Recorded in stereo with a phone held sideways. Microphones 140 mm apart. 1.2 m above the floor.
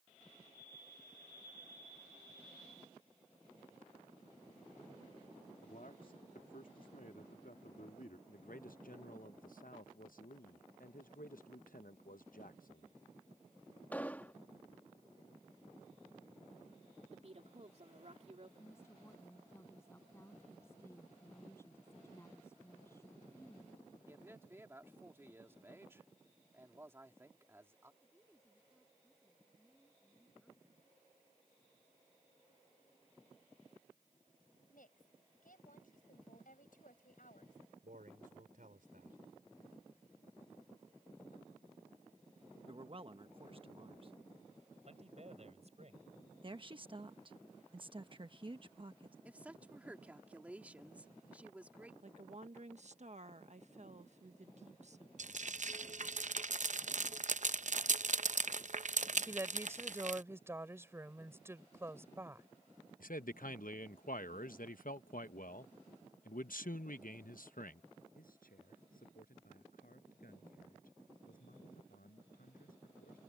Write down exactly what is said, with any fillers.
Blacks, at first dismayed at the death of their leader. The greatest general of the South was Lee, and his greatest lieutenant was Jackson. The beat of hooves on the rocky road. Mister Wharton felt himself balanced with steam from allusion to such matters first. He appeared to be about forty years of age, and was, I think, as up. Mix. Give one teaspoonful every two or three hours. Borings will tell us that. We were well on our course to Mars. Plenty bear there in spring. There she stopped and stuffed her huge pocket. If such were her calculations, she was great. Like a wandering star, I fell through the deeps of... He led me to the door of his daughter's room and stood close by. He said to kindly inquirers that he felt quite well and would soon regain his strength. His chair, supported by a carved gun carriage, was mounted upon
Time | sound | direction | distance
5.6 | a man speaking | 75° left (ahead or behind) | ?
8.3 | a man speaking | 80° left | ?
13.9 | an explosion | 10° left (ahead or behind) | ?
17.1 | a woman speaking | 50° right (ahead or behind) | ?
18.6 | a woman speaking | 20° left (ahead or behind) | ?
24.1 | a man speaking | 15° right (ahead or behind) | ?
28.0 | a woman speaking | centre (ahead or behind) | ?
34.7 | a woman speaking | 75° left (ahead or behind) | ?
37.8 | a man speaking | 80° right | ?
42.7 | a man speaking | 40° right (ahead or behind) | ?
44.9 | a man speaking | 50° right (ahead or behind) | ?
46.4 | a woman speaking | 35° right (ahead or behind) | ?
49.2 | a woman speaking | 10° right (ahead or behind) | ?
52.0 | a woman speaking | 55° right (ahead or behind) | ?
55.2 | frying | 60° right (ahead or behind) | ?
59.3 | a woman speaking | 20° right (ahead or behind) | ?
63.0 | a man speaking | 80° left | ?
68.2 | a man speaking | 85° left | ?